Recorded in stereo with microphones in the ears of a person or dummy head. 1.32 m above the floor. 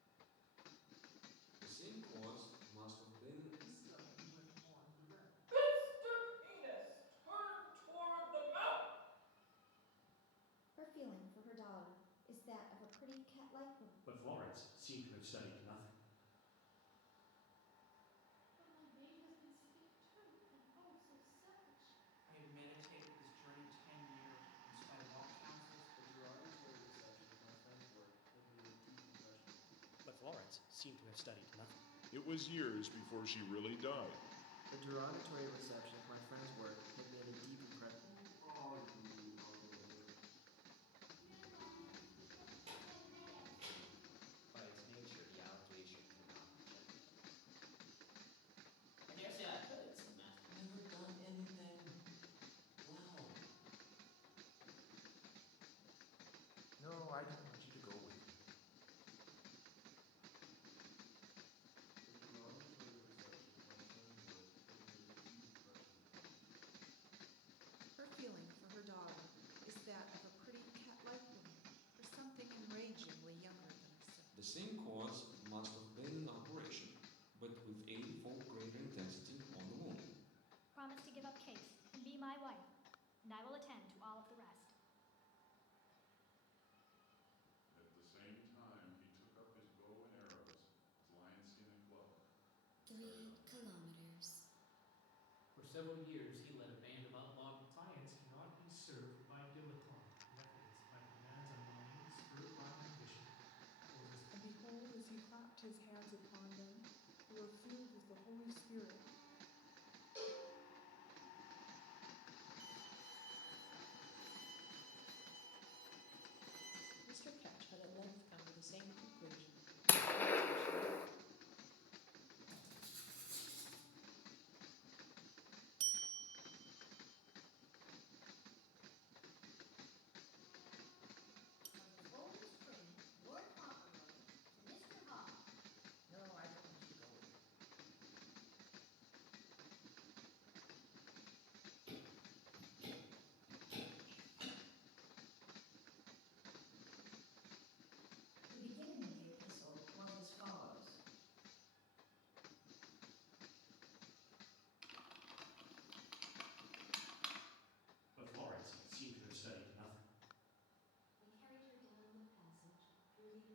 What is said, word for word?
The same cause must have been... Mister Penis, turn toward the mountain! Her feeling for her daughter is that of a pretty cat-like woman. But Florence seemed to have studied nothing. But my baby has been sick too, and oh, so selfish. I have meditated this journey ten years in spite of all counsels. But you are enjoying this session with my friend's work. But Florence seemed to have studied nothing. It was years before she really died. The derogatory reception of my friend's work had made a deep impression. Oh, you By its nature, the allegation cannot be checked. I dare say I could, said Master. Never done anything well. No, I don't want you to go with me. Feeling for her daughter is that of a pretty cat-like woman, or something enragingly younger than herself. The same cause must have been in operation, but with eightfold greater intensity on the woman. Promise to give up Case and be my wife, and I will attend to all of the rest. At the same time, he took up his bow and arrows, his lion-skin and glove. Three kilometers. For several years, he led a band of outlaw defiance cannot be served by dilettante methods, by demands on money, spurred by ambition. And behold, as he clapped his hands upon them, they were filled with the Holy Spirit. Mister Ketch had at length come to the same conclusion. Seemed to have studied nothing.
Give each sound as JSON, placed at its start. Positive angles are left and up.
{"t": 1.6, "sound": "a man speaking", "side_deg": -40, "distance_m": 3.0}
{"t": 3.6, "sound": "a woman speaking", "side_deg": -75, "distance_m": 3.5}
{"t": 5.5, "sound": "a shout", "side_deg": -55, "distance_m": 1.9}
{"t": 10.8, "sound": "a woman speaking", "side_deg": 40, "distance_m": 0.8}
{"t": 14.1, "sound": "a man speaking", "side_deg": 55, "distance_m": 1.3}
{"t": 18.6, "sound": "a woman speaking", "side_deg": -20, "distance_m": 2.0}
{"t": 22.3, "sound": "a woman speaking", "side_deg": -70, "distance_m": 3.0}
{"t": 26.0, "sound": "a man speaking", "side_deg": 65, "distance_m": 2.0}
{"t": 30.1, "sound": "a man speaking", "side_deg": 30, "distance_m": 0.5}
{"t": 32.1, "sound": "a man speaking", "side_deg": 30, "distance_m": 0.6}
{"t": 34.7, "sound": "a man speaking", "side_deg": -80, "distance_m": 1.0}
{"t": 38.0, "sound": "a man speaking", "side_deg": -50, "distance_m": 3.0}
{"t": 41.1, "sound": "a child speaking", "side_deg": -40, "distance_m": 2.5}
{"t": 44.5, "sound": "a man speaking", "side_deg": 30, "distance_m": 1.4}
{"t": 49.1, "sound": "a man speaking", "side_deg": 50, "distance_m": 2.0}
{"t": 50.5, "sound": "a woman speaking", "side_deg": 5, "distance_m": 3.5}
{"t": 56.8, "sound": "a man speaking", "side_deg": 25, "distance_m": 1.0}
{"t": 62.1, "sound": "a man speaking", "side_deg": 15, "distance_m": 4.0}
{"t": 68.0, "sound": "a woman speaking", "side_deg": -65, "distance_m": 0.7}
{"t": 74.3, "sound": "a man speaking", "side_deg": -45, "distance_m": 1.4}
{"t": 80.8, "sound": "a woman speaking", "side_deg": 0, "distance_m": 0.9}
{"t": 87.7, "sound": "a man speaking", "side_deg": 60, "distance_m": 2.5}
{"t": 92.9, "sound": "a woman speaking", "side_deg": -25, "distance_m": 0.7}
{"t": 95.6, "sound": "a man speaking", "side_deg": 80, "distance_m": 2.5}
{"t": 97.7, "sound": "a man speaking", "side_deg": 80, "distance_m": 3.5}
{"t": 104.3, "sound": "a woman speaking", "side_deg": 25, "distance_m": 1.1}
{"t": 110.2, "sound": "a cowbell", "side_deg": -5, "distance_m": 1.6}
{"t": 112.6, "sound": "a violin", "side_deg": -50, "distance_m": 1.2}
{"t": 117.1, "sound": "a woman speaking", "side_deg": 35, "distance_m": 1.0}
{"t": 119.9, "sound": "a gunshot", "side_deg": 15, "distance_m": 0.5}
{"t": 122.5, "sound": "writing", "side_deg": -80, "distance_m": 3.5}
{"t": 125.8, "sound": "a bell", "side_deg": -30, "distance_m": 0.6}
{"t": 131.8, "sound": "a woman speaking", "side_deg": 35, "distance_m": 1.6}
{"t": 136.1, "sound": "a man speaking", "side_deg": 0, "distance_m": 1.3}
{"t": 141.9, "sound": "ticking", "side_deg": -30, "distance_m": 3.0}
{"t": 148.5, "sound": "a woman speaking", "side_deg": -35, "distance_m": 3.0}
{"t": 154.8, "sound": "typing on a keyboard", "side_deg": -5, "distance_m": 0.7}
{"t": 158.2, "sound": "a man speaking", "side_deg": -40, "distance_m": 3.0}
{"t": 161.2, "sound": "a woman speaking", "side_deg": 25, "distance_m": 3.5}